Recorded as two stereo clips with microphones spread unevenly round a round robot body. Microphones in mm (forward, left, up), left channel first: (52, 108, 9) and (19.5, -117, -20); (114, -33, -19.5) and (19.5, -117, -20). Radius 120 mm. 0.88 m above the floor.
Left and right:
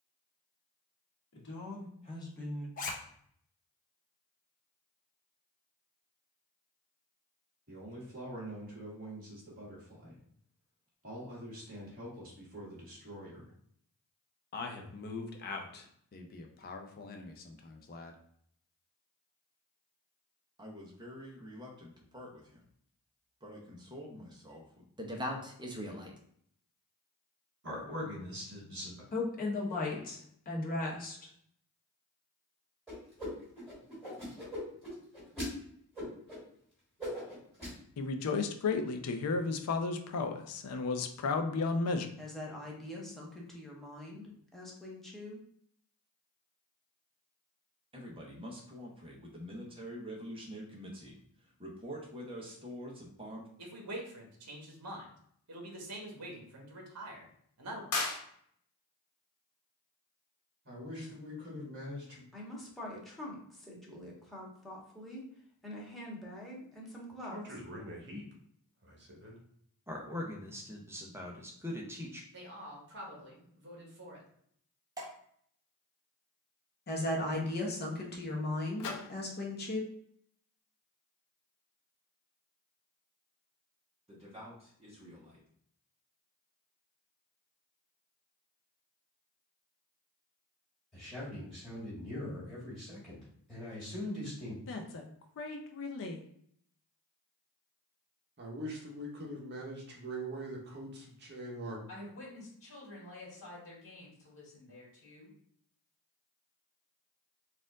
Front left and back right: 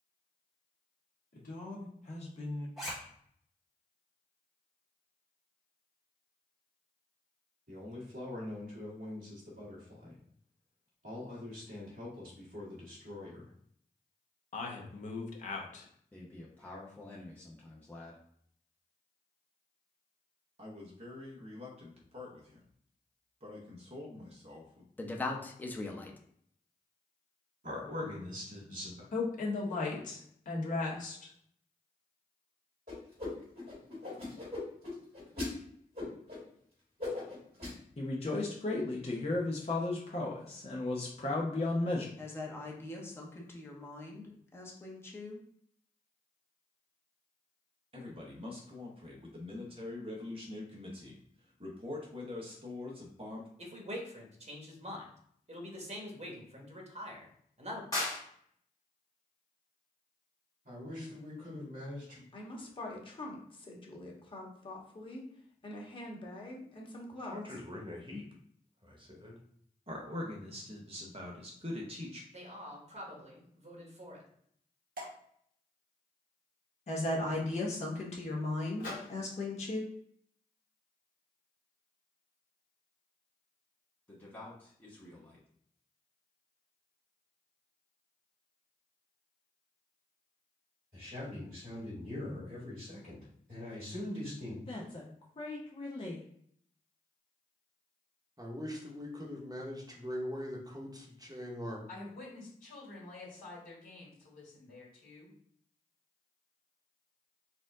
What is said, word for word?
The dog has been... The only flower known to have wings is the butterfly. All others stand helpless before the destroyer. I have moved out. They'd be a powerful enemy sometimes, lad. I was very reluctant to part with him, but I consoled myself with the devout Israelite. Heartworthiness is about hope in the light and rest. He rejoiced greatly to hear of his father's prowess, and was proud beyond measure. Has that idea sunk into your mind? Asked Ling Chu. Everybody must cooperate with the Military Revolutionary Committee. Report where there are stores of barbed... If we wait for him to change his mind, it'll be the same as waiting for him to retire. And that'll... I wish that we could have managed to... I must buy a trunk, said Julia Cloud thoughtfully, and a handbag, and some gloves. Doctors bring a heap, I said. Heartworthiness is about as good a teacher. They all, probably, voted for it. Has that idea sunk into your mind? Asked Ling Chu. The devout Israelite. The shouting sounded nearer every second, and I soon distinct. That's a great relief. I wish that we could have managed to bring away the coats of Chang'ar. I have witnessed children lay aside their games to listen thereto.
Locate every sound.
1.3 s a man speaking: 45° left, 1.5 m; by 2.7 s 10° right, 1.5 m
2.8 s a zipper: 135° left, 0.5 m
7.7 s a man speaking: 150° right, 1.6 m
14.5 s a man speaking: 35° left, 0.8 m
16.1 s a man speaking: 115° left, 0.5 m
20.6 s a man speaking: 160° right, 0.8 m
25.0 s a man speaking: 35° right, 0.7 m
27.6 s a man speaking: 135° right, 2 m
29.1 s a woman speaking: 25° left, 1.3 m
32.9 s a whoosh: 170° left, 2 m
38.0 s a man speaking: 90° left, 0.5 m
42.2 s a woman speaking: 15° right, 0.9 m
47.9 s a man speaking: 145° right, 0.8 m
53.6 s a man speaking: 105° right, 1.0 m
57.9 s a clap: 120° left, 1.0 m
60.6 s a man speaking: 140° right, 2 m
62.3 s a woman speaking: 10° right, 1.3 m
67.1 s a man speaking: 100° right, 1.1 m
69.9 s a man speaking: 165° right, 0.5 m
72.3 s a man speaking: 125° right, 1.3 m
75.0 s dripping: 170° right, 0.6 m
76.9 s a woman speaking: 35° left, 1.2 m
78.8 s a microwave: 95° left, 0.6 m
84.1 s a man speaking: 25° right, 1.5 m
90.9 s a man speaking: 175° left, 2 m
94.7 s a woman speaking: 80° left, 0.5 m
98.4 s a man speaking: 85° right, 0.9 m
101.9 s a woman speaking: 45° left, 2.0 m